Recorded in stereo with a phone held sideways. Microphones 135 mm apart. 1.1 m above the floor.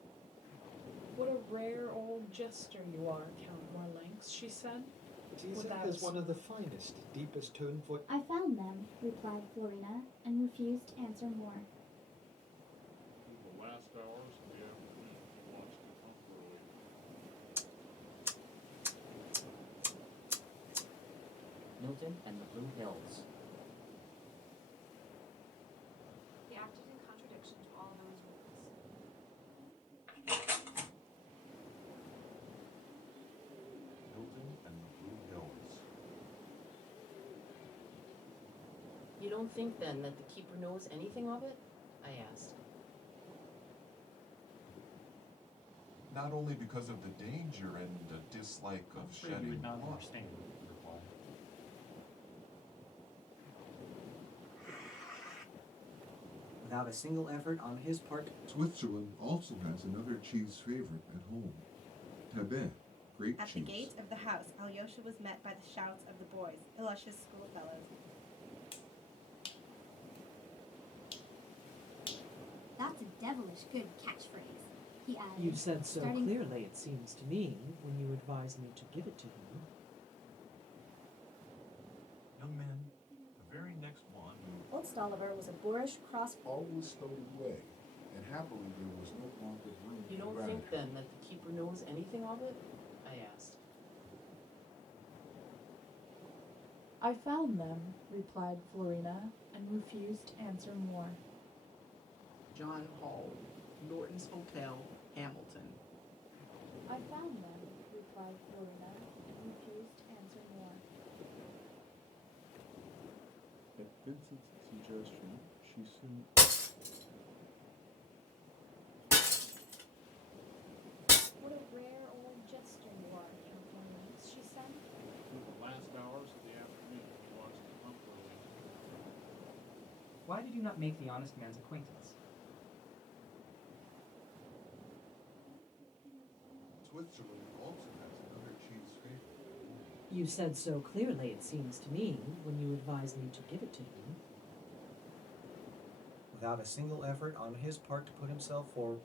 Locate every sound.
1.2 s a woman speaking: 50° right (ahead or behind), 1.3 m
5.4 s a man speaking: 60° right (ahead or behind), 0.9 m
8.1 s a woman speaking: 50° right (ahead or behind), 1.0 m
13.3 s a man speaking: 50° right (ahead or behind), 1.2 m
17.6 s ticking: 15° right (ahead or behind), 0.7 m
21.8 s a man speaking: 35° right (ahead or behind), 1.0 m
26.5 s a woman speaking: 35° right (ahead or behind), 1.8 m
30.1 s tearing paper: 15° right (ahead or behind), 1.4 m
34.1 s a man speaking: 25° right (ahead or behind), 1.7 m
39.2 s a woman speaking: 10° right (ahead or behind), 1.7 m
46.1 s a man speaking: 40° right (ahead or behind), 2 m
49.0 s a man speaking: 25° left (ahead or behind), 0.9 m
54.4 s tearing paper: 5° right (ahead or behind), 1.7 m
56.6 s a man speaking: 20° right (ahead or behind), 1.4 m
58.5 s a man speaking: 40° right (ahead or behind), 1.3 m
63.4 s a woman speaking: 50° right (ahead or behind), 0.7 m
68.7 s a finger snap: 40° left (ahead or behind), 0.5 m
72.8 s a woman speaking: 30° right (ahead or behind), 1.0 m
75.4 s a woman speaking: 55° right (ahead or behind), 0.6 m
82.4 s a man speaking: 15° right (ahead or behind), 1.9 m
84.7 s a woman speaking: 40° right (ahead or behind), 0.8 m
86.5 s a man speaking: 15° left (ahead or behind), 1.2 m
90.1 s a woman speaking: 20° right (ahead or behind), 1.7 m
97.0 s a woman speaking: 25° right (ahead or behind), 1.3 m
102.5 s a woman speaking: 5° left (ahead or behind), 1.7 m
106.9 s a woman speaking: 40° right (ahead or behind), 1.5 m
113.8 s a man speaking: 50° right (ahead or behind), 0.7 m
116.4 s breaking glass: 20° right (ahead or behind), 2.0 m
121.4 s a woman speaking: 55° right (ahead or behind), 1.3 m
125.3 s a man speaking: 45° right (ahead or behind), 1.1 m
130.3 s a man speaking: 15° left (ahead or behind), 1.3 m
136.8 s a man speaking: 25° right (ahead or behind), 1.7 m
140.1 s a woman speaking: 50° right (ahead or behind), 1.6 m
146.3 s a man speaking: 50° right (ahead or behind), 0.8 m